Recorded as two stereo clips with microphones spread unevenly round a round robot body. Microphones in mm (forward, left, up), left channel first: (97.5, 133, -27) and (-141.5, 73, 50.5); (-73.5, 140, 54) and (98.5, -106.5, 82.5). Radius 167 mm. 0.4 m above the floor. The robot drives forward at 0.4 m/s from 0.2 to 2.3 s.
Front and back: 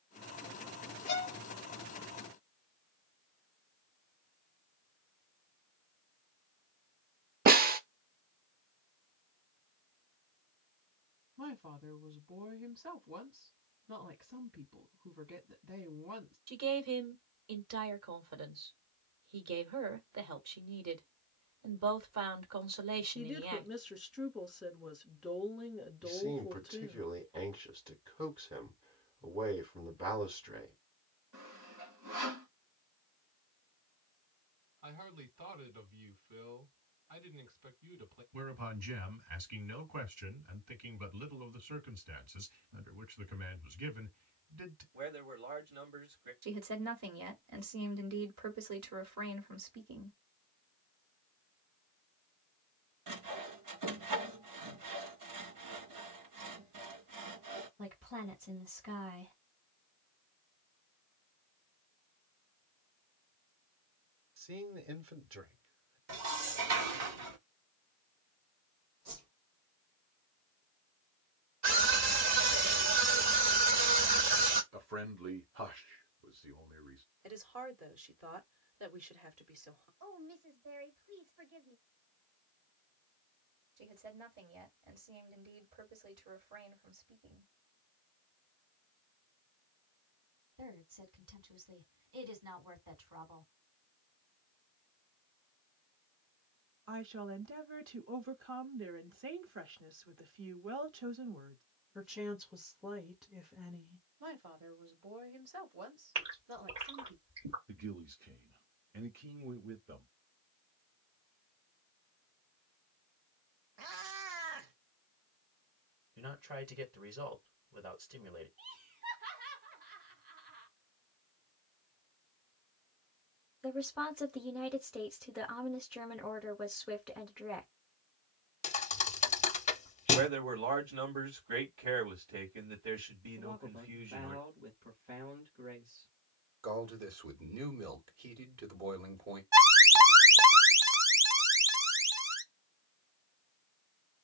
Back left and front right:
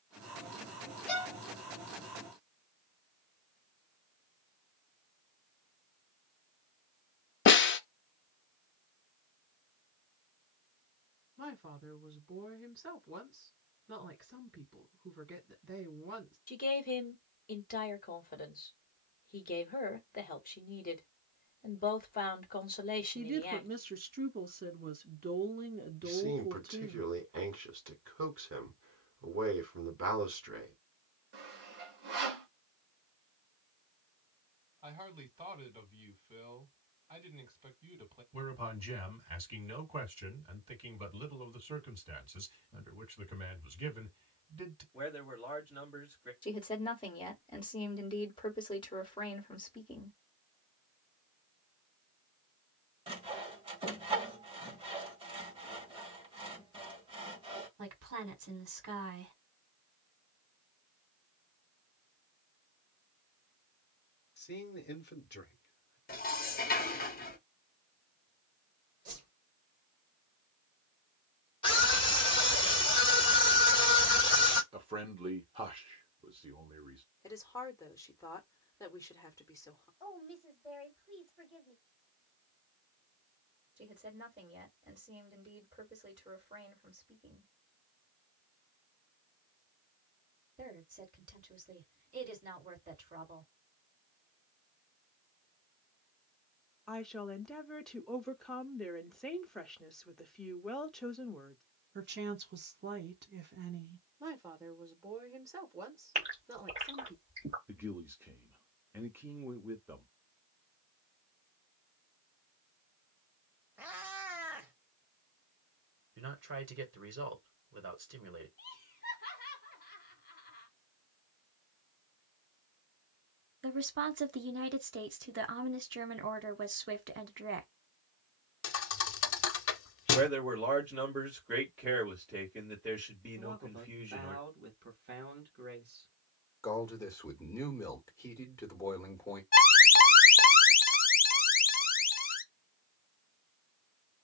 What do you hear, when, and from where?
1.1 s a violin: 40° left, 1.0 m; by 1.4 s 45° left, 0.9 m
7.5 s a snare drum: 130° left, 0.5 m
11.4 s a woman speaking: 105° right, 2.0 m
16.5 s a woman speaking: straight behind, 1.4 m
23.1 s a woman speaking: 30° right, 0.9 m
26.0 s a man speaking: 80° right, 1.8 m
31.3 s sawing: 110° right, 1.3 m
34.8 s a man speaking: 130° right, 2.5 m
38.3 s a man speaking: 130° right, 2.5 m
44.9 s a man speaking: 140° right, 1.9 m
46.4 s a woman speaking: 165° right, 1.8 m
53.1 s sawing: 130° right, 1.4 m
57.8 s a woman speaking: 95° right, 2.0 m
64.4 s a man speaking: 160° left, 1.2 m
66.1 s dishes clattering: 175° left, 1.1 m
69.0 s a whoosh: 120° right, 1.7 m
71.6 s a scream: 170° right, 2 m
74.7 s a man speaking: 125° right, 1.1 m
77.2 s a woman speaking: 170° right, 1.5 m
80.0 s a woman speaking: 140° right, 2 m
83.8 s a woman speaking: 130° right, 2.5 m
90.6 s a woman speaking: 120° right, 2.5 m
96.9 s a woman speaking: 155° right, 0.9 m
102.0 s a woman speaking: 45° right, 0.9 m
104.2 s a woman speaking: 135° right, 1.3 m
106.2 s a gasp: 125° right, 2 m
107.7 s a man speaking: 140° right, 0.8 m
113.8 s a cat meowing: 140° right, 0.5 m
116.2 s a man speaking: 100° right, 1.8 m
118.6 s laughter: 140° left, 1.5 m
123.6 s a woman speaking: 50° right, 0.9 m
128.6 s a thud: 75° left, 0.5 m
130.1 s a man speaking: 145° right, 1.8 m
133.4 s a man speaking: 95° right, 1.5 m
136.6 s a man speaking: 165° right, 1.7 m
139.5 s an alarm: 100° left, 0.6 m